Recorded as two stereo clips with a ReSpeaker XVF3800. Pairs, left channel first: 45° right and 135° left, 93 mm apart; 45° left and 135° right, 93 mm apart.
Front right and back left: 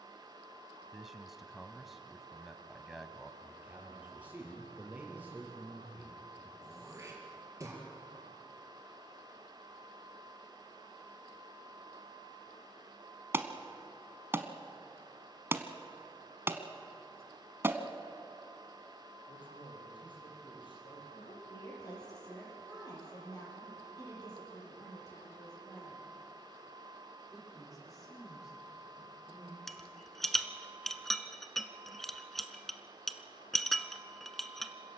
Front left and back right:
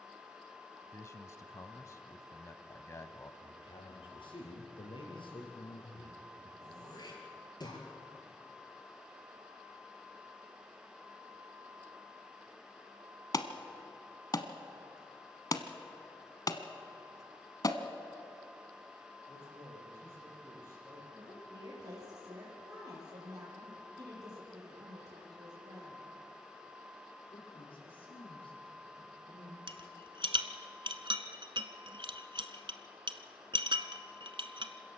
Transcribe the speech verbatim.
Petitions to Congress, which were met by gag law. Adams received the latest state announcement. This was too swiftly spoken. Weird place to serve. Hi, said Malcolm, in a disapproving undertone to his brother. It is a science experiment. Um,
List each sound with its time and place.
0.9 s a man speaking: 50° left, 1.1 m
3.4 s a man speaking: 65° left, 5 m
6.6 s throat clearing: 80° left, 5 m
13.3 s an alarm: 80° left, 1.1 m
19.3 s a man speaking: 20° right, 7 m
21.1 s a woman speaking: 90° right, 7 m
27.3 s a woman speaking: 45° left, 7.5 m
29.7 s a rattle: 130° right, 1.0 m